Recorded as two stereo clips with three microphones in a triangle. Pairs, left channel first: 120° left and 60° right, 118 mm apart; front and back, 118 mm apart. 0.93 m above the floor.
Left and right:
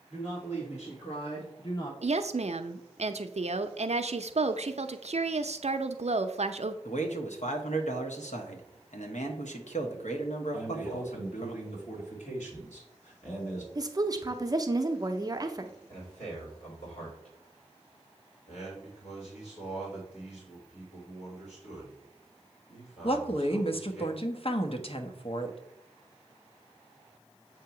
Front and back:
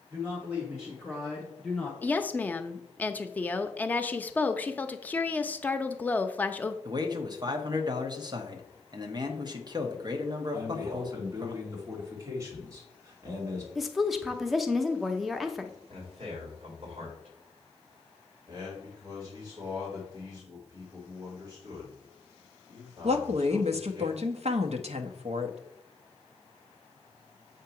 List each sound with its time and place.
0.1 s a man speaking: 125° left, 2.5 m; by 1.9 s 70° left, 1.0 m
2.0 s a woman speaking: 75° right, 0.5 m
6.8 s a man speaking: 125° left, 1.2 m
10.5 s a man speaking: 115° left, 2.5 m
13.8 s a woman speaking: 90° right, 0.6 m
15.9 s a man speaking: 140° left, 3.5 m
18.5 s a man speaking: 125° left, 2.5 m
23.0 s a woman speaking: 155° left, 0.9 m